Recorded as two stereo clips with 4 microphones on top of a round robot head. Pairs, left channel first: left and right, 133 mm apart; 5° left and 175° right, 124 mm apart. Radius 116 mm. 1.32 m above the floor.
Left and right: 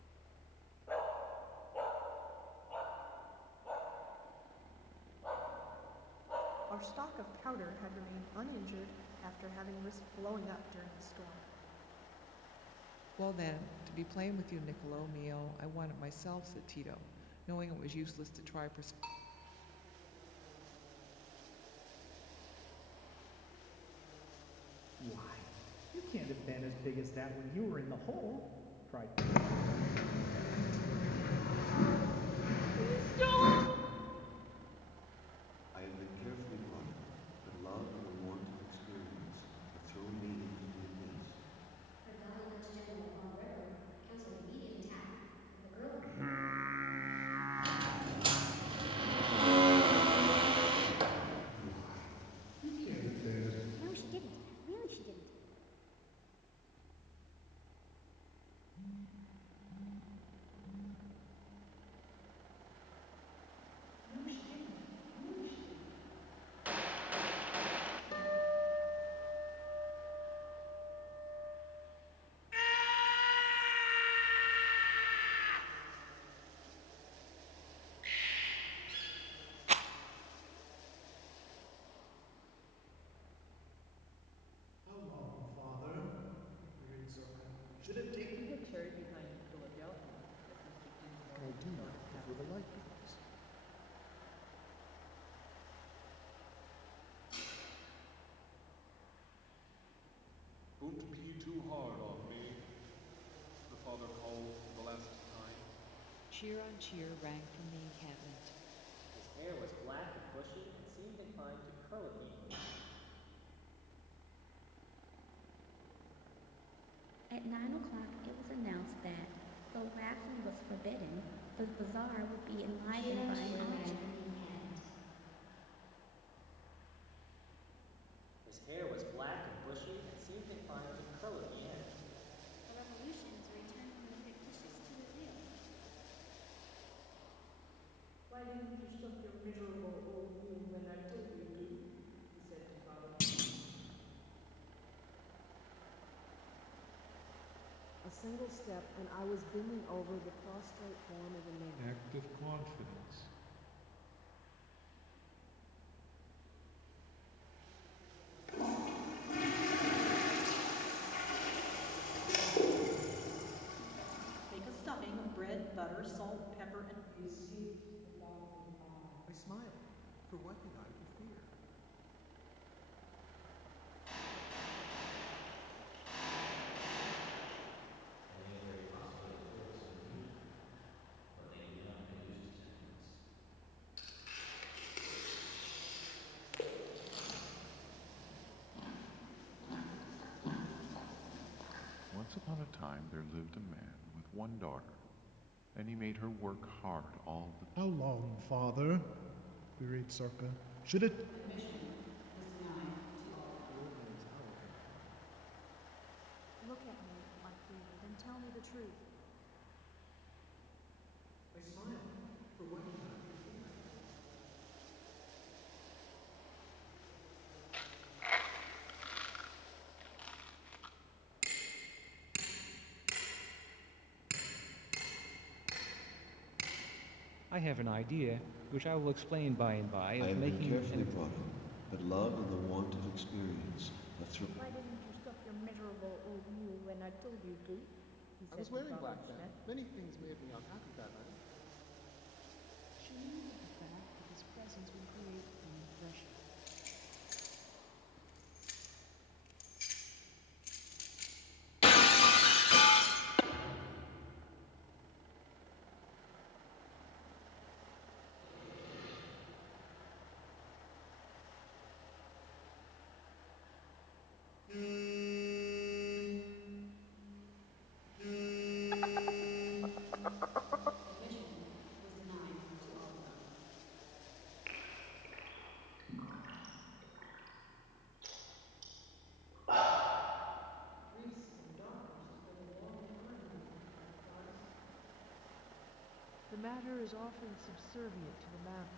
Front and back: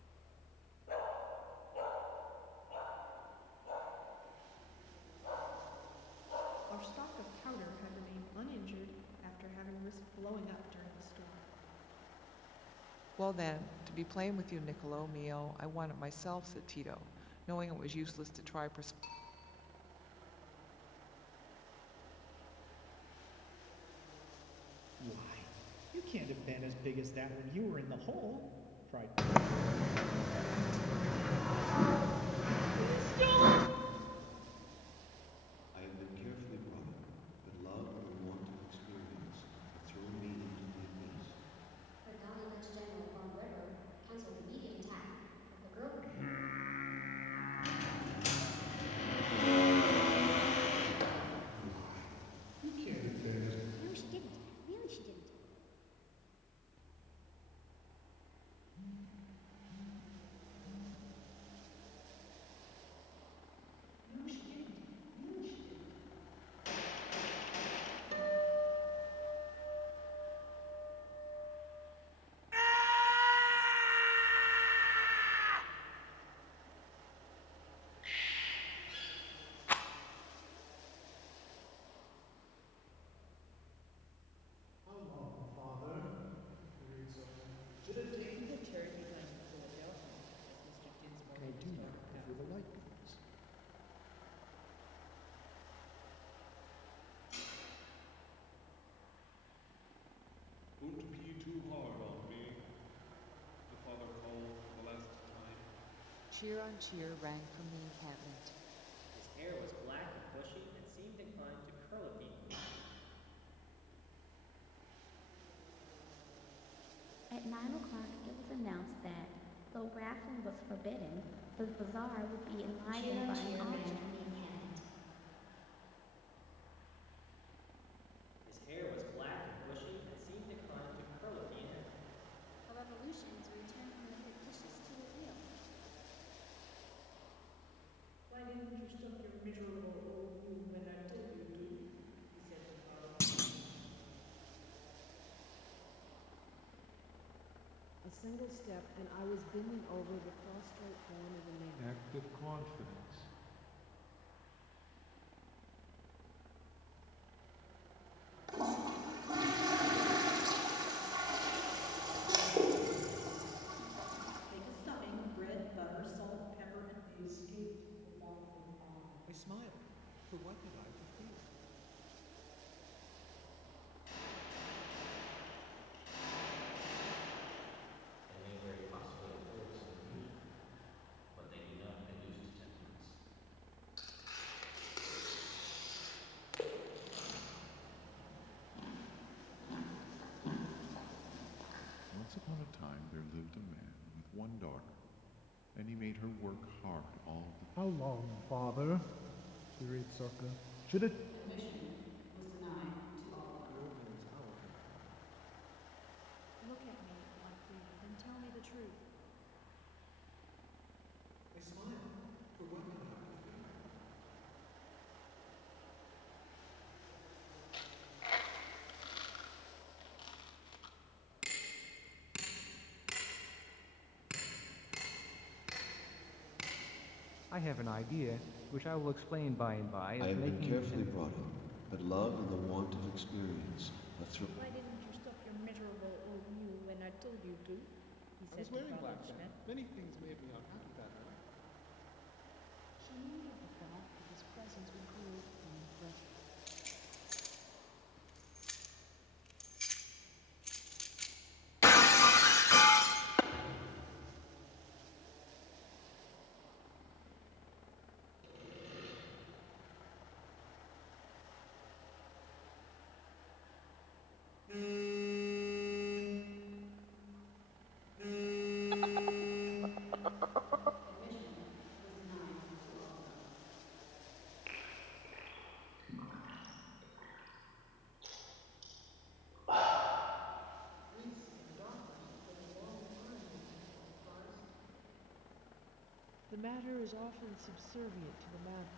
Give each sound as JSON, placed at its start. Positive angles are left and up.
{"t": 0.9, "sound": "a dog barking", "azimuth_deg": 15, "distance_m": 5.0}
{"t": 6.7, "sound": "a woman speaking", "azimuth_deg": -25, "distance_m": 1.8}
{"t": 13.2, "sound": "a woman speaking", "azimuth_deg": 90, "distance_m": 0.8}
{"t": 19.0, "sound": "a bell", "azimuth_deg": -10, "distance_m": 3.5}
{"t": 25.0, "sound": "a man speaking", "azimuth_deg": 165, "distance_m": 1.6}
{"t": 29.2, "sound": "a sliding door", "azimuth_deg": 100, "distance_m": 0.9}
{"t": 32.8, "sound": "crying", "azimuth_deg": 170, "distance_m": 0.8}
{"t": 35.7, "sound": "a man speaking", "azimuth_deg": 20, "distance_m": 4.0}
{"t": 42.0, "sound": "a woman speaking", "azimuth_deg": 130, "distance_m": 7.0}
{"t": 46.0, "sound": "singing", "azimuth_deg": -20, "distance_m": 1.0}
{"t": 47.6, "sound": "a squeak", "azimuth_deg": -40, "distance_m": 1.5}
{"t": 51.5, "sound": "a man speaking", "azimuth_deg": 150, "distance_m": 4.5}
{"t": 53.8, "sound": "a woman speaking", "azimuth_deg": 15, "distance_m": 1.9}
{"t": 58.8, "sound": "a phone buzzing", "azimuth_deg": 50, "distance_m": 4.5}
{"t": 64.1, "sound": "a woman speaking", "azimuth_deg": 15, "distance_m": 6.5}
{"t": 66.7, "sound": "a gunshot", "azimuth_deg": -10, "distance_m": 1.5}
{"t": 68.1, "sound": "a guitar", "azimuth_deg": 155, "distance_m": 3.0}
{"t": 72.5, "sound": "a scream", "azimuth_deg": 120, "distance_m": 1.7}
{"t": 78.0, "sound": "a bird", "azimuth_deg": -90, "distance_m": 8.5}
{"t": 79.7, "sound": "a rattle", "azimuth_deg": -65, "distance_m": 0.8}
{"t": 84.9, "sound": "a man speaking", "azimuth_deg": -110, "distance_m": 5.0}
{"t": 88.4, "sound": "a woman speaking", "azimuth_deg": 170, "distance_m": 2.0}
{"t": 91.2, "sound": "a man speaking", "azimuth_deg": 20, "distance_m": 1.6}
{"t": 97.3, "sound": "dishes clattering", "azimuth_deg": 35, "distance_m": 9.0}
{"t": 100.8, "sound": "a man speaking", "azimuth_deg": -30, "distance_m": 3.0}
{"t": 106.3, "sound": "a woman speaking", "azimuth_deg": 125, "distance_m": 1.0}
{"t": 109.2, "sound": "a man speaking", "azimuth_deg": -160, "distance_m": 2.5}
{"t": 112.4, "sound": "a whoosh", "azimuth_deg": -150, "distance_m": 7.0}
{"t": 117.3, "sound": "a woman speaking", "azimuth_deg": -85, "distance_m": 1.5}
{"t": 122.9, "sound": "a woman speaking", "azimuth_deg": 150, "distance_m": 6.0}
{"t": 128.5, "sound": "a man speaking", "azimuth_deg": -30, "distance_m": 3.5}
{"t": 132.7, "sound": "a woman speaking", "azimuth_deg": 65, "distance_m": 3.0}
{"t": 138.3, "sound": "a woman speaking", "azimuth_deg": -165, "distance_m": 5.0}
{"t": 143.2, "sound": "a clunk", "azimuth_deg": 75, "distance_m": 1.2}
{"t": 148.0, "sound": "a woman speaking", "azimuth_deg": 20, "distance_m": 1.0}
{"t": 151.8, "sound": "a man speaking", "azimuth_deg": -90, "distance_m": 1.4}
{"t": 158.5, "sound": "a toilet flushing", "azimuth_deg": 130, "distance_m": 2.5}
{"t": 164.5, "sound": "a woman speaking", "azimuth_deg": 5, "distance_m": 4.5}
{"t": 167.1, "sound": "a woman speaking", "azimuth_deg": 160, "distance_m": 7.5}
{"t": 169.3, "sound": "a man speaking", "azimuth_deg": 160, "distance_m": 2.0}
{"t": 174.1, "sound": "a gunshot", "azimuth_deg": 10, "distance_m": 9.0}
{"t": 178.3, "sound": "a man speaking", "azimuth_deg": 90, "distance_m": 7.0}
{"t": 184.0, "sound": "tearing paper", "azimuth_deg": 65, "distance_m": 4.0}
{"t": 186.9, "sound": "chewing", "azimuth_deg": 40, "distance_m": 7.0}
{"t": 192.1, "sound": "a man speaking", "azimuth_deg": -10, "distance_m": 1.0}
{"t": 197.8, "sound": "a man speaking", "azimuth_deg": -75, "distance_m": 0.5}
{"t": 201.3, "sound": "a woman speaking", "azimuth_deg": 50, "distance_m": 9.5}
{"t": 203.7, "sound": "a man speaking", "azimuth_deg": -125, "distance_m": 1.8}
{"t": 206.6, "sound": "a woman speaking", "azimuth_deg": 25, "distance_m": 2.0}
{"t": 211.5, "sound": "a man speaking", "azimuth_deg": 165, "distance_m": 6.0}
{"t": 217.7, "sound": "a dropped coin", "azimuth_deg": 20, "distance_m": 0.7}
{"t": 221.4, "sound": "hammering", "azimuth_deg": -90, "distance_m": 4.5}
{"t": 227.5, "sound": "a man speaking", "azimuth_deg": -65, "distance_m": 0.7}
{"t": 230.2, "sound": "a man speaking", "azimuth_deg": 50, "distance_m": 2.0}
{"t": 234.6, "sound": "a woman speaking", "azimuth_deg": -165, "distance_m": 1.1}
{"t": 238.5, "sound": "a man speaking", "azimuth_deg": 25, "distance_m": 1.8}
{"t": 243.0, "sound": "a woman speaking", "azimuth_deg": -110, "distance_m": 1.5}
{"t": 246.7, "sound": "keys jangling", "azimuth_deg": 90, "distance_m": 2.0}
{"t": 251.8, "sound": "breaking glass", "azimuth_deg": 65, "distance_m": 0.8}
{"t": 253.5, "sound": "a drawer", "azimuth_deg": 80, "distance_m": 8.0}
{"t": 258.4, "sound": "sawing", "azimuth_deg": 155, "distance_m": 8.0}
{"t": 264.7, "sound": "a phone buzzing", "azimuth_deg": 115, "distance_m": 4.5}
{"t": 268.9, "sound": "laughter", "azimuth_deg": 155, "distance_m": 0.6}
{"t": 271.1, "sound": "a woman speaking", "azimuth_deg": -45, "distance_m": 7.0}
{"t": 274.7, "sound": "a gasp", "azimuth_deg": -125, "distance_m": 5.0}
{"t": 280.9, "sound": "a woman speaking", "azimuth_deg": 140, "distance_m": 6.5}
{"t": 286.5, "sound": "a woman speaking", "azimuth_deg": -175, "distance_m": 0.7}